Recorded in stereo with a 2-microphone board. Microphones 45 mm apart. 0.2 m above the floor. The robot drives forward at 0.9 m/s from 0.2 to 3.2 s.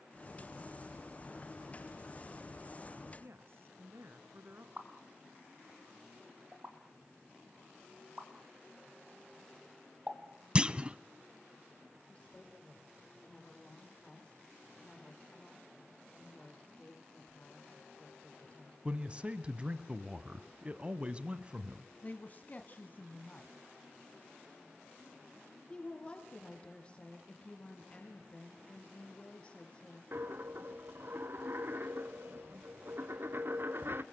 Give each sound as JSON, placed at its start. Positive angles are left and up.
{"t": 3.2, "sound": "a woman speaking", "side_deg": -60, "distance_m": 1.9}
{"t": 4.8, "sound": "a pop", "side_deg": -25, "distance_m": 2.0}
{"t": 10.6, "sound": "a clunk", "side_deg": -20, "distance_m": 0.6}
{"t": 12.1, "sound": "a woman speaking", "side_deg": 25, "distance_m": 7.5}
{"t": 18.9, "sound": "a man speaking", "side_deg": -25, "distance_m": 1.1}
{"t": 22.0, "sound": "a man speaking", "side_deg": 35, "distance_m": 1.4}
{"t": 25.7, "sound": "a woman speaking", "side_deg": 25, "distance_m": 6.0}
{"t": 30.1, "sound": "a dropped coin", "side_deg": -50, "distance_m": 1.1}